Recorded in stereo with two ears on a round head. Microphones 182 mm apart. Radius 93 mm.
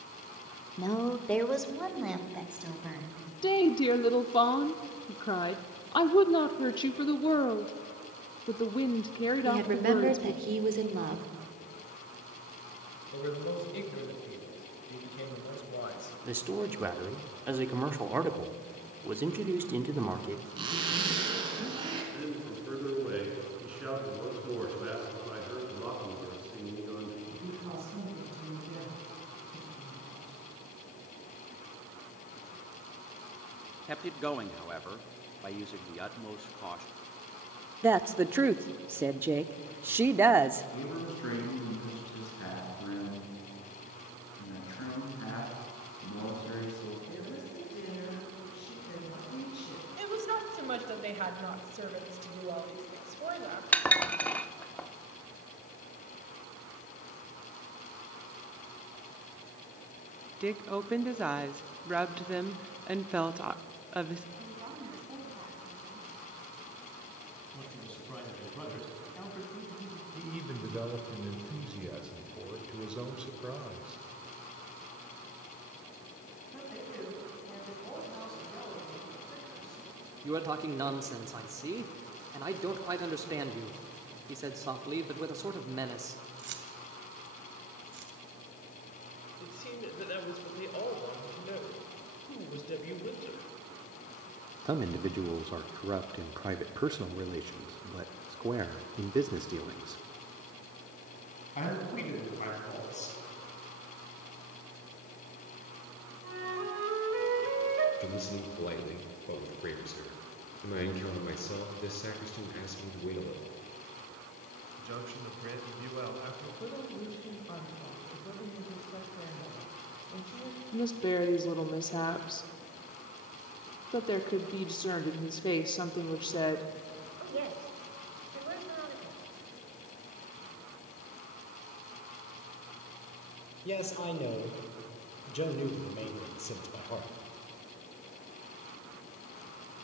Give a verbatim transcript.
No, there was one lamp that still burned. "Stay, dear little Fawn," he cried. "I would not hurt you for the world." But the wind carried He off had the birds remembered that with he was in love. They were the most ignorant of people. They became the most wise. The storage battery, as a commercial article, was introduced into the market. Then from further away, he shouted once more to ask if I heard the mockingbird singing beyond me. "Because something to your death is being brought." Kept it going, however, by using the utmost caution. "That's the truth," said Jake. "She does." He was restrained and touched his hat brim in a trim hat, military salute. It was the dinner which she could not reach him. It was not so much that they had not servants to do all these things for them. Dick opened his eyes, rubbed them, and felt of his... Much to the surprise of his brothers, Albert he, he even developed an enthusiasm for it to his own surprise. But they do, and the old house of Yellowgate will fix her soon. "You are talking nonsense, I see, and I don't quite understand you," he said softly, but with a sort of menace. It seemed that that was what they all wanted to know. Who was W. Windsor? Some individuals are corrupt in private personal relations, but square in business dealings. I am acquainted with my faults. After listening politely, but with great reserve, when I encountered myself, the sacristan asked me to wait a little. The junction of Grant and Buell after little Lucian Armstrong is looking into such very well. And she must bear these little mishaps. But there could be discerned in his face something which said, "Oh yes, and where's Veronica?" Yes, I know. Joe knew the remainder of the sentence by heart.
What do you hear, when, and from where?
0.8 s a woman speaking: 20° left (ahead or behind), 0.8 m; by 3.2 s 10° right (ahead or behind), 4 m
3.4 s a woman speaking: 25° left (ahead or behind), 0.7 m
9.4 s a woman speaking: 45° right (ahead or behind), 1.5 m
13.1 s a man speaking: 65° left (ahead or behind), 2.5 m
16.2 s a man speaking: 10° right (ahead or behind), 1.1 m
20.6 s a zipper: 25° right (ahead or behind), 3.5 m
22.1 s a man speaking: 5° right (ahead or behind), 6.5 m
27.3 s a woman speaking: 30° right (ahead or behind), 5 m
33.9 s a man speaking: 5° left (ahead or behind), 0.7 m
37.8 s a woman speaking: 10° right (ahead or behind), 0.7 m
40.7 s a man speaking: 85° left, 6 m
47.1 s a woman speaking: 55° left (ahead or behind), 8.5 m
50.0 s a woman speaking: 35° right (ahead or behind), 2.5 m
53.7 s dishes clattering: 5° left (ahead or behind), 0.7 m
60.4 s a woman speaking: 5° right (ahead or behind), 0.7 m
64.4 s a woman speaking: 25° right (ahead or behind), 4.5 m
67.5 s a man speaking: 5° left (ahead or behind), 4 m
70.2 s a man speaking: 5° right (ahead or behind), 1.8 m
76.5 s a man speaking: 5° left (ahead or behind), 4.5 m
80.2 s a man speaking: 15° right (ahead or behind), 1.0 m
86.4 s keys jangling: 55° right (ahead or behind), 2.5 m
89.4 s a woman speaking: 40° left (ahead or behind), 2 m
94.7 s a man speaking: 20° right (ahead or behind), 0.7 m
101.5 s a man speaking: 40° left (ahead or behind), 4 m
106.2 s a flute: 65° right (ahead or behind), 2.5 m
108.0 s a man speaking: 50° left (ahead or behind), 1.5 m
114.8 s a man speaking: 65° right (ahead or behind), 2.5 m
116.6 s a woman speaking: 25° left (ahead or behind), 2.5 m
120.7 s a woman speaking: 25° left (ahead or behind), 0.9 m
127.2 s a woman speaking: 70° right (ahead or behind), 2 m
133.7 s a man speaking: 35° left (ahead or behind), 2 m